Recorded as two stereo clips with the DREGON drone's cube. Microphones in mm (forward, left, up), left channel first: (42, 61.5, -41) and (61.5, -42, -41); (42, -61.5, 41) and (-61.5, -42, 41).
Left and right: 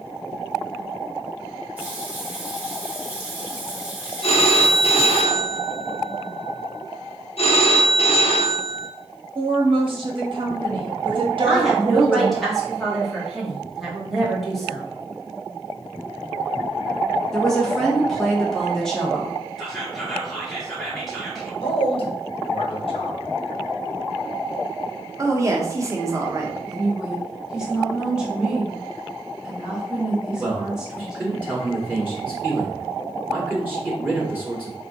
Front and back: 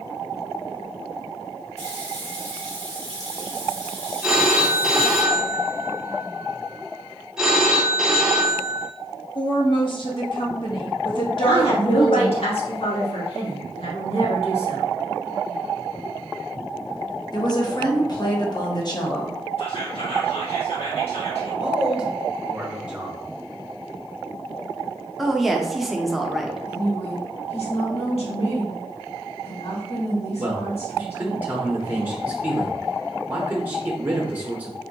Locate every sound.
1.8 s a running tap: 5° right, 1.9 m
4.2 s a phone ringing: 85° left, 0.8 m
9.3 s a woman speaking: 45° right, 1.2 m
11.5 s a woman speaking: 10° left, 1.7 m
17.3 s a woman speaking: 15° left, 1.1 m
19.6 s whispering: 10° left, 1.9 m
21.6 s a man speaking: 90° left, 1.4 m
25.2 s a woman speaking: 105° right, 0.8 m
26.7 s a woman speaking: 5° left, 1.8 m
30.4 s a man speaking: 130° right, 0.8 m